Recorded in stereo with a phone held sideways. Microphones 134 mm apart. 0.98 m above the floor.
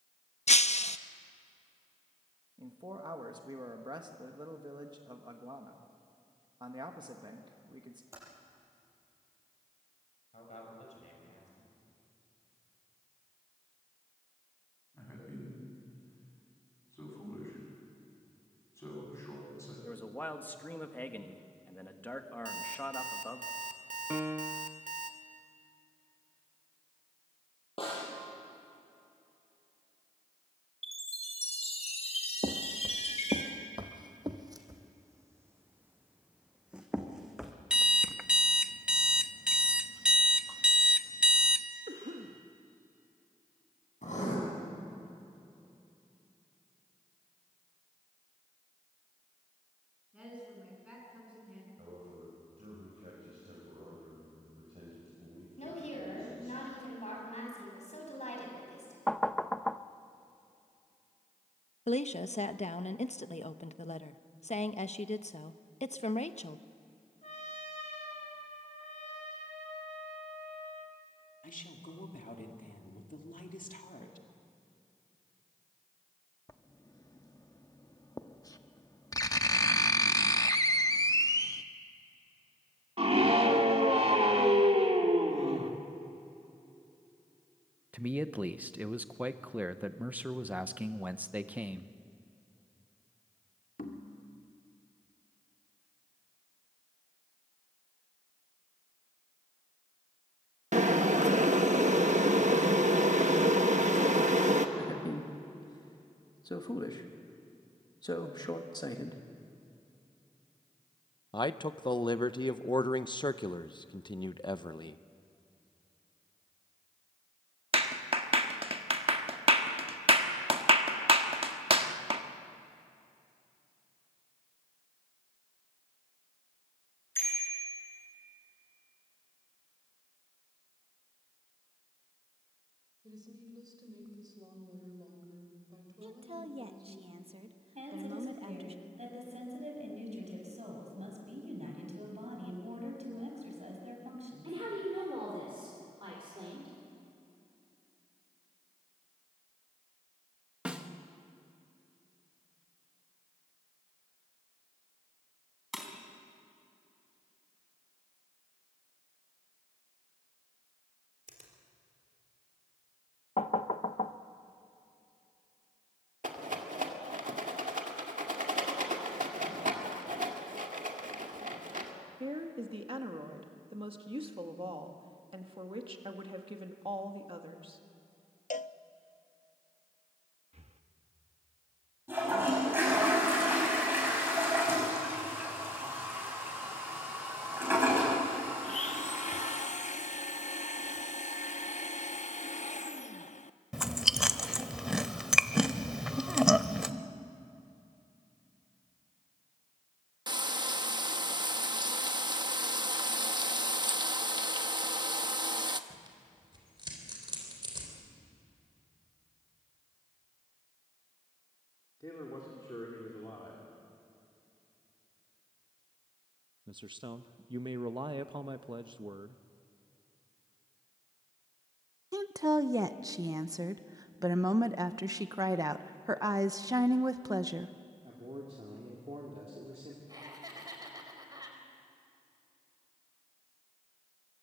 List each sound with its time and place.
0.5 s breaking glass: 55° left (ahead or behind), 0.5 m
2.6 s a man speaking: 35° right (ahead or behind), 1.3 m
8.1 s typing on a keyboard: 20° right (ahead or behind), 6.5 m
10.3 s a man speaking: 60° left (ahead or behind), 7 m
14.9 s a man speaking: 20° left (ahead or behind), 8.5 m
19.9 s a man speaking: 15° left (ahead or behind), 1.6 m
22.4 s an alarm clock: 75° right (ahead or behind), 1.5 m
24.1 s a piano: 15° right (ahead or behind), 0.6 m
27.8 s a snare drum: 45° left (ahead or behind), 10 m
30.8 s a chime: 55° left (ahead or behind), 3.5 m
32.4 s footsteps: 55° right (ahead or behind), 1.8 m; by 37.5 s 5° right (ahead or behind), 3 m
37.7 s an alarm clock: 5° right (ahead or behind), 0.7 m
41.9 s a cough: 70° right (ahead or behind), 1.4 m
44.0 s writing: 65° left (ahead or behind), 7.5 m
50.1 s a woman speaking: 10° right (ahead or behind), 9.5 m
51.8 s a man speaking: 45° right (ahead or behind), 6 m
55.6 s a woman speaking: 55° left (ahead or behind), 6.5 m
59.1 s knocking: 5° left (ahead or behind), 0.7 m
61.9 s a woman speaking: 55° left (ahead or behind), 0.7 m
67.2 s a trumpet: 60° left (ahead or behind), 4.5 m
71.4 s a woman speaking: 80° left, 2 m
76.5 s writing: 25° left (ahead or behind), 0.8 m
83.0 s a scream: 45° right (ahead or behind), 2 m
87.9 s a man speaking: 10° right (ahead or behind), 0.7 m
93.8 s knocking: 85° left, 1.9 m
100.7 s boiling: 65° right (ahead or behind), 1.1 m
104.8 s a man speaking: 30° left (ahead or behind), 1.8 m
111.3 s a man speaking: 35° left (ahead or behind), 0.6 m
117.7 s a clap: 45° right (ahead or behind), 1.2 m
127.2 s a bicycle bell: 15° left (ahead or behind), 9.5 m
133.0 s a woman speaking: 30° right (ahead or behind), 4.5 m
136.0 s a woman speaking: 45° right (ahead or behind), 1.4 m
137.8 s a woman speaking: 60° right (ahead or behind), 5.5 m
144.4 s a woman speaking: 45° right (ahead or behind), 3.5 m
150.7 s a snare drum: 10° right (ahead or behind), 1.7 m
155.7 s breaking glass: centre (ahead or behind), 4 m
161.3 s a finger snap: 70° right (ahead or behind), 3.5 m
163.4 s knocking: 55° left (ahead or behind), 0.7 m
166.2 s a rattle: 75° right (ahead or behind), 2 m
172.2 s a woman speaking: 40° right (ahead or behind), 1.8 m
178.5 s a cowbell: 70° left (ahead or behind), 0.5 m
180.5 s breathing: 50° right (ahead or behind), 0.9 m
182.1 s a toilet flushing: 15° right (ahead or behind), 6.5 m
188.6 s a blender: 60° left (ahead or behind), 0.6 m
193.7 s chewing: 5° right (ahead or behind), 0.7 m
200.3 s frying: 30° right (ahead or behind), 0.9 m
205.9 s tearing paper: 35° right (ahead or behind), 3.5 m
212.0 s a man speaking: 30° left (ahead or behind), 2.5 m
216.7 s a man speaking: 35° right (ahead or behind), 0.6 m
222.1 s a woman speaking: 25° right (ahead or behind), 0.7 m
228.0 s a man speaking: 50° right (ahead or behind), 2.5 m
230.1 s laughter: 30° right (ahead or behind), 4.5 m